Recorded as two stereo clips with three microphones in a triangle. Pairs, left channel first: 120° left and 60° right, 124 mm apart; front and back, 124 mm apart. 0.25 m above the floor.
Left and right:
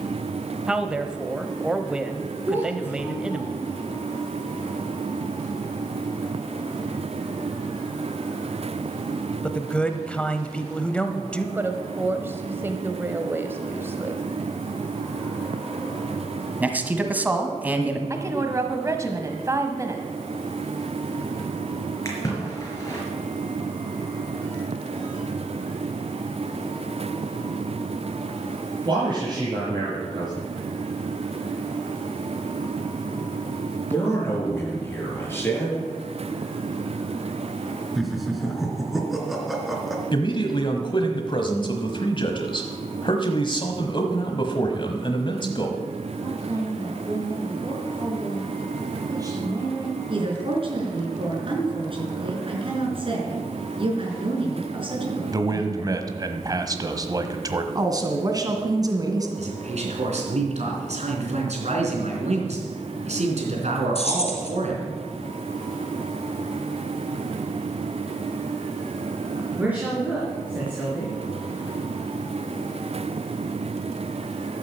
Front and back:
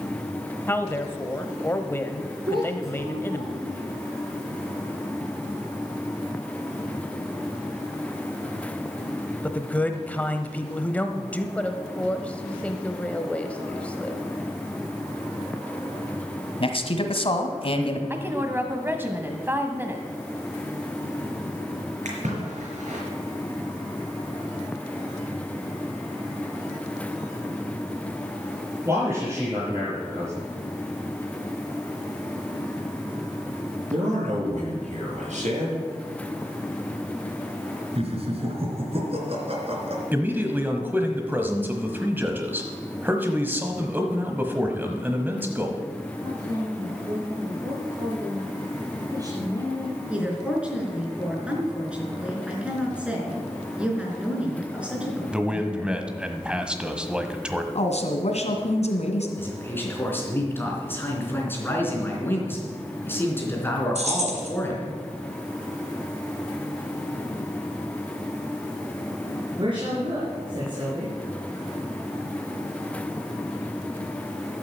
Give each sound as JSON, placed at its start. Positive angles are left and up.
{"t": 0.7, "sound": "a man speaking", "azimuth_deg": 10, "distance_m": 1.0}
{"t": 2.5, "sound": "a child speaking", "azimuth_deg": -135, "distance_m": 7.5}
{"t": 9.4, "sound": "a man speaking", "azimuth_deg": 55, "distance_m": 0.9}
{"t": 11.6, "sound": "a woman speaking", "azimuth_deg": -55, "distance_m": 1.0}
{"t": 16.6, "sound": "a man speaking", "azimuth_deg": 15, "distance_m": 1.4}
{"t": 18.1, "sound": "a woman speaking", "azimuth_deg": -115, "distance_m": 1.2}
{"t": 22.1, "sound": "a splash", "azimuth_deg": -175, "distance_m": 4.5}
{"t": 28.9, "sound": "a man speaking", "azimuth_deg": -110, "distance_m": 7.0}
{"t": 33.9, "sound": "a man speaking", "azimuth_deg": -165, "distance_m": 6.0}
{"t": 38.0, "sound": "laughter", "azimuth_deg": -150, "distance_m": 3.0}
{"t": 40.1, "sound": "a man speaking", "azimuth_deg": 115, "distance_m": 1.2}
{"t": 46.2, "sound": "a woman speaking", "azimuth_deg": -120, "distance_m": 5.5}
{"t": 50.1, "sound": "a woman speaking", "azimuth_deg": -100, "distance_m": 4.0}
{"t": 55.3, "sound": "a man speaking", "azimuth_deg": -100, "distance_m": 1.3}
{"t": 57.8, "sound": "a woman speaking", "azimuth_deg": -5, "distance_m": 1.9}
{"t": 59.4, "sound": "a man speaking", "azimuth_deg": -70, "distance_m": 3.5}
{"t": 64.0, "sound": "keys jangling", "azimuth_deg": 155, "distance_m": 3.0}
{"t": 69.6, "sound": "a man speaking", "azimuth_deg": -135, "distance_m": 3.5}